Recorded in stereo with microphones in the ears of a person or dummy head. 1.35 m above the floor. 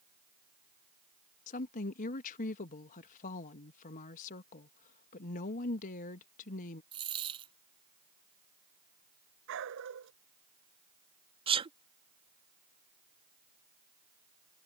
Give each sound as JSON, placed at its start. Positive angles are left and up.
{"t": 1.5, "sound": "a woman speaking", "side_deg": 45}
{"t": 6.9, "sound": "a dropped coin", "side_deg": -25}
{"t": 9.5, "sound": "a dog barking", "side_deg": -65}
{"t": 11.5, "sound": "a sneeze", "side_deg": -30}